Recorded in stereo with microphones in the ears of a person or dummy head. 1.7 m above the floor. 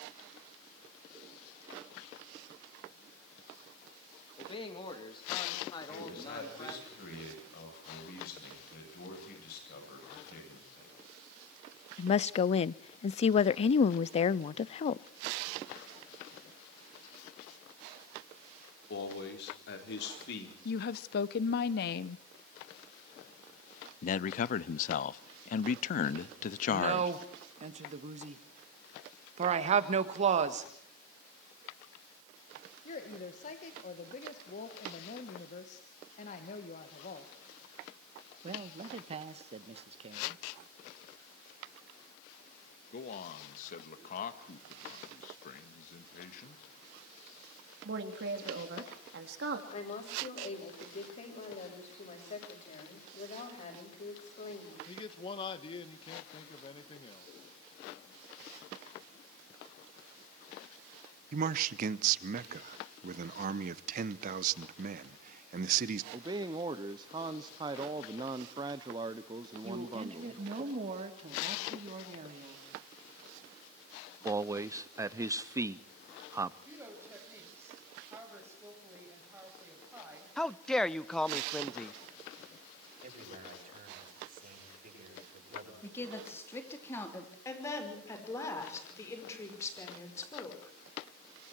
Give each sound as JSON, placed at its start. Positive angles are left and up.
{"t": 4.4, "sound": "a man speaking", "side_deg": 30, "distance_m": 3.0}
{"t": 5.9, "sound": "a man speaking", "side_deg": 60, "distance_m": 9.5}
{"t": 12.0, "sound": "a woman speaking", "side_deg": 40, "distance_m": 0.5}
{"t": 18.9, "sound": "a man speaking", "side_deg": 70, "distance_m": 4.0}
{"t": 20.6, "sound": "a woman speaking", "side_deg": 65, "distance_m": 1.1}
{"t": 24.0, "sound": "a man speaking", "side_deg": 50, "distance_m": 0.8}
{"t": 26.7, "sound": "a woman speaking", "side_deg": -40, "distance_m": 1.6}
{"t": 32.9, "sound": "a woman speaking", "side_deg": 45, "distance_m": 2.0}
{"t": 38.4, "sound": "a man speaking", "side_deg": -35, "distance_m": 1.3}
{"t": 42.9, "sound": "a man speaking", "side_deg": 55, "distance_m": 1.8}
{"t": 47.9, "sound": "a woman speaking", "side_deg": -70, "distance_m": 3.5}
{"t": 49.7, "sound": "a woman speaking", "side_deg": 45, "distance_m": 7.0}
{"t": 54.9, "sound": "a man speaking", "side_deg": 30, "distance_m": 1.8}
{"t": 61.3, "sound": "a man speaking", "side_deg": -50, "distance_m": 0.9}
{"t": 66.1, "sound": "a man speaking", "side_deg": -25, "distance_m": 0.9}
{"t": 69.6, "sound": "a woman speaking", "side_deg": -40, "distance_m": 3.0}
{"t": 74.2, "sound": "a man speaking", "side_deg": -15, "distance_m": 0.7}
{"t": 76.7, "sound": "a woman speaking", "side_deg": -15, "distance_m": 7.5}
{"t": 80.4, "sound": "a man speaking", "side_deg": 5, "distance_m": 0.6}
{"t": 83.0, "sound": "a man speaking", "side_deg": -55, "distance_m": 8.5}
{"t": 85.8, "sound": "a woman speaking", "side_deg": 15, "distance_m": 4.0}
{"t": 87.5, "sound": "a woman speaking", "side_deg": 15, "distance_m": 5.5}